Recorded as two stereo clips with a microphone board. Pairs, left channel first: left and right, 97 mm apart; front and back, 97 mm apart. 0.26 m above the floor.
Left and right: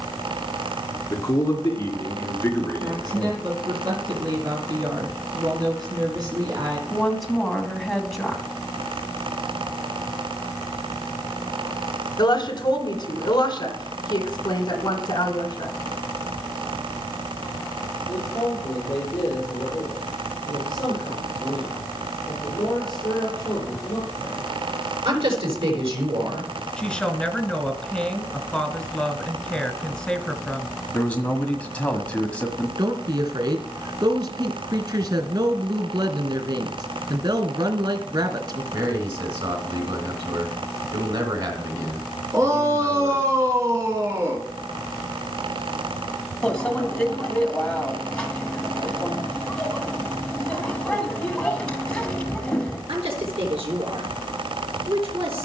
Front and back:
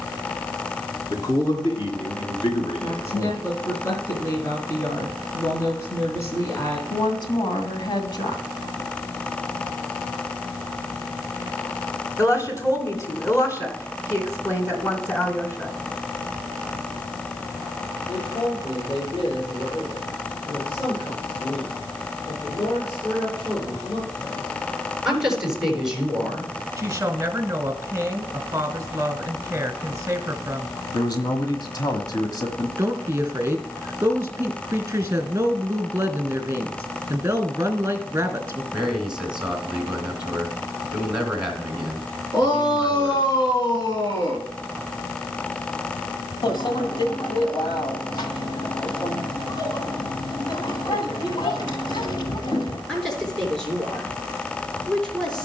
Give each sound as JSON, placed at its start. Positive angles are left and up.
{"t": 1.1, "sound": "a man speaking", "azimuth_deg": 35, "distance_m": 2.0}
{"t": 2.8, "sound": "a woman speaking", "azimuth_deg": -55, "distance_m": 2.5}
{"t": 6.9, "sound": "a woman speaking", "azimuth_deg": 0, "distance_m": 2.0}
{"t": 12.2, "sound": "a woman speaking", "azimuth_deg": 55, "distance_m": 2.5}
{"t": 18.1, "sound": "a man speaking", "azimuth_deg": 45, "distance_m": 5.0}
{"t": 25.1, "sound": "a woman speaking", "azimuth_deg": -95, "distance_m": 5.0}
{"t": 26.8, "sound": "a woman speaking", "azimuth_deg": 165, "distance_m": 1.1}
{"t": 30.9, "sound": "a man speaking", "azimuth_deg": 20, "distance_m": 1.4}
{"t": 32.8, "sound": "a woman speaking", "azimuth_deg": -120, "distance_m": 2.5}
{"t": 38.7, "sound": "a man speaking", "azimuth_deg": -100, "distance_m": 3.5}
{"t": 42.3, "sound": "a shout", "azimuth_deg": -40, "distance_m": 2.5}
{"t": 46.4, "sound": "a microwave", "azimuth_deg": 10, "distance_m": 1.6}
{"t": 52.9, "sound": "a woman speaking", "azimuth_deg": -85, "distance_m": 5.0}